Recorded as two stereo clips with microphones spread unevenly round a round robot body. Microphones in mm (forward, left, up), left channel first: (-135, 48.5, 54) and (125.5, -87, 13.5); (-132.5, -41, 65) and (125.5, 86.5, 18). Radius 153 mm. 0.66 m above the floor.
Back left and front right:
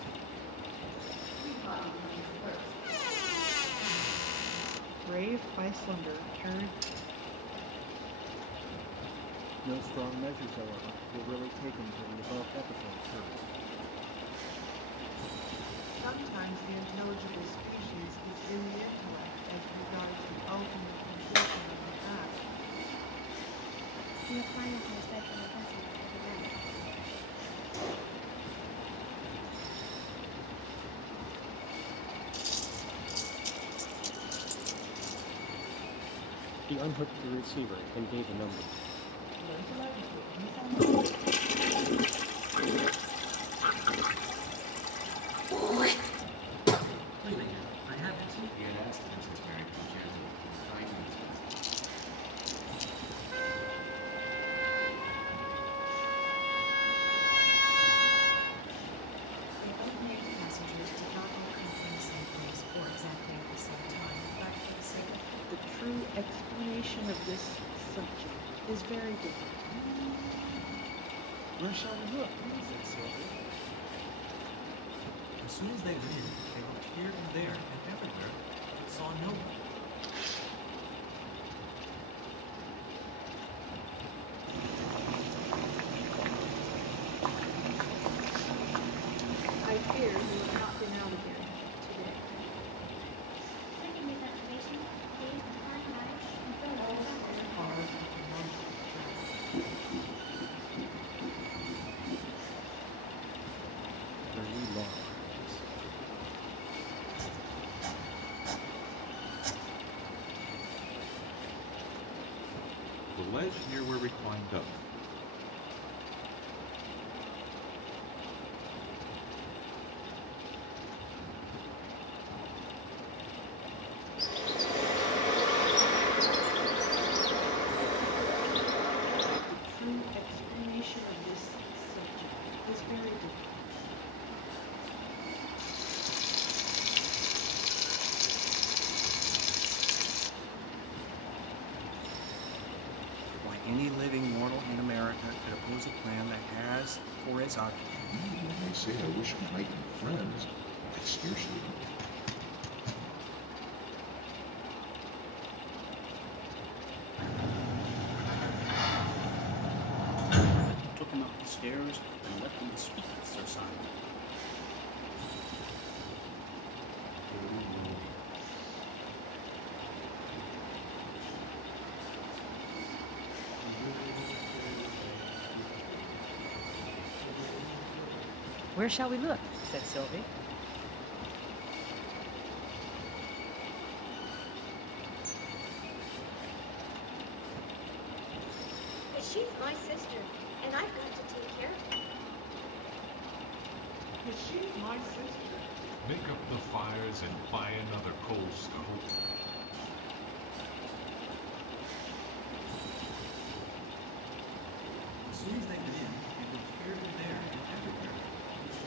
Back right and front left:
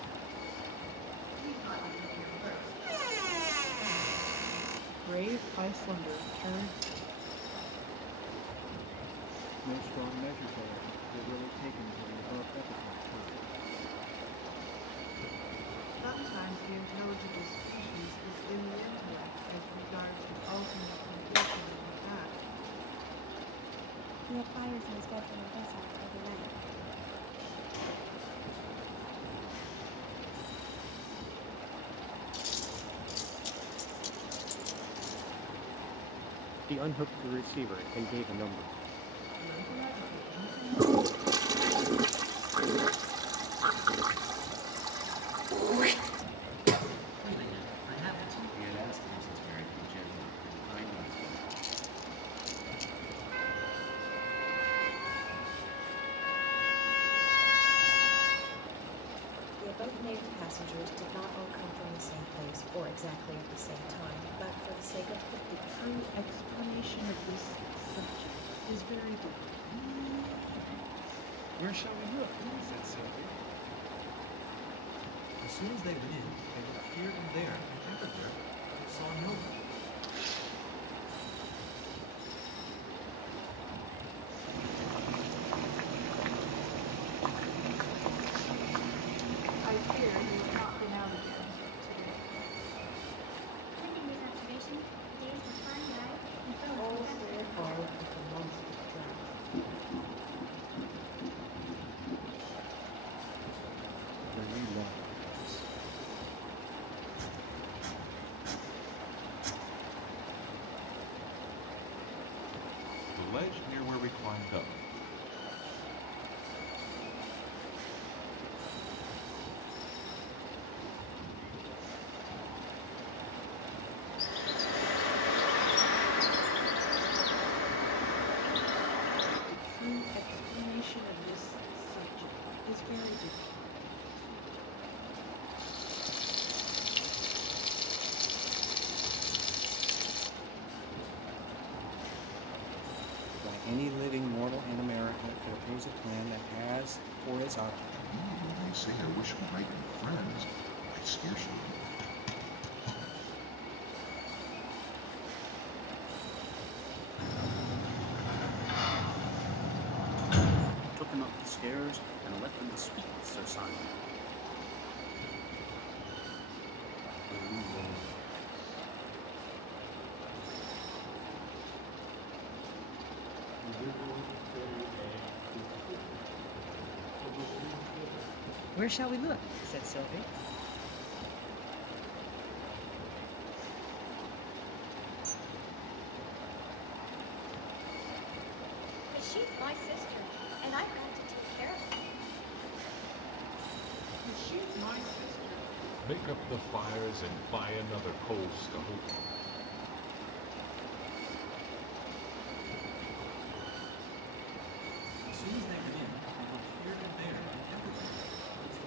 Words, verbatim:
Brave Icelander carried. No strong measures, however, were really taken until the above episode occurred. Sometimes the intelligible species is in the intellect as regards the ultimate completion of an act. 越发育才在这里大小才的外。He unhooked the receiver and gave a number. I happen to be an estimated very genuine pragmatism. The above-named passengers did not all come from the same place or exactly at the same time, but for the sake of the true explanation of this subject is very difficult. Where shall we look? Said Sylvie. As soon as they went in, they looked here and there and everywhere, but saw no one. I fear you have not been out of there today. Taking this observation, these are fine lives and full of all stand hard at the monkey drive. Very long drives. The ledge near where we climbed up. True explanation of this subject is very difficult. Why any living mortal in America could oppose a plan that has for its object. Indeed, when they say I wish we might be friends, I scarcely know. Took him up the stairs and left him to speak with Sir Simon. Very low. Where shall we look? Said Sylvie. She's my sister, and I've got to take care of her. But she's my sister. Make up the fires and buy another coal stove. As soon as they went in, they looked here and there and everywhere.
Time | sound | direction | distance
1.4 | a woman speaking | 75° left | 9.5 m
2.8 | a squeak | 110° left | 0.6 m
4.9 | a woman speaking | 5° right | 1.2 m
6.8 | a snare drum | 35° left | 9 m
9.6 | a man speaking | 95° right | 0.6 m
16.0 | a woman speaking | 175° left | 2.5 m
21.4 | breaking glass | straight behind | 2.5 m
24.3 | a woman speaking | 85° left | 1.1 m
27.7 | a gunshot | 130° right | 4.5 m
32.3 | chewing | 145° right | 6 m
36.7 | a man speaking | 80° left | 0.6 m
39.4 | a woman speaking | 80° left | 4 m
40.7 | a toilet flushing | 90° left | 0.6 m
45.5 | throat clearing | 75° left | 1.8 m
47.2 | a man speaking | 25° left | 9 m
48.5 | a man speaking | 120° left | 5 m
51.5 | chewing | 150° left | 0.7 m
53.3 | a trumpet | 55° left | 3.5 m
55.0 | a trumpet | straight behind | 6 m
59.6 | a woman speaking | 120° left | 3.5 m
65.5 | a woman speaking | 115° right | 1.4 m
69.7 | a phone buzzing | 120° left | 9.5 m
71.6 | a man speaking | 25° left | 1.3 m
75.4 | a man speaking | 170° left | 3.5 m
80.0 | tearing paper | 60° left | 7 m
84.5 | boiling | straight ahead | 0.5 m
89.7 | a woman speaking | 25° left | 1.8 m
93.8 | a woman speaking | 85° left | 3.5 m
96.8 | a woman speaking | 135° left | 3.5 m
99.5 | tapping | 165° left | 6 m
104.3 | a man speaking | 50° left | 0.6 m
107.0 | chopping | 20° right | 2 m
113.2 | a man speaking | 155° right | 1.1 m
124.2 | a bird | 140° right | 5 m
129.5 | a woman speaking | straight behind | 1.5 m
135.6 | frying | 145° left | 0.6 m
143.4 | a man speaking | 35° right | 1.1 m
147.9 | a man speaking | 150° right | 5.5 m
151.8 | a zipper | 170° right | 3.5 m
157.2 | a sliding door | 175° left | 2.5 m
160.8 | a man speaking | 90° left | 1.4 m
167.3 | a man speaking | 130° left | 9.5 m
173.6 | a man speaking | 120° left | 10 m
178.8 | a man speaking | 100° right | 0.7 m
185.2 | a camera shutter | 45° left | 1.0 m
189.1 | a woman speaking | 155° right | 2 m
191.9 | a piano | 145° right | 1.6 m
194.2 | a woman speaking | 65° left | 7.5 m
196.0 | a man speaking | 130° left | 2.5 m
199.1 | a bicycle bell | 115° left | 8 m
205.2 | a man speaking | 30° left | 6 m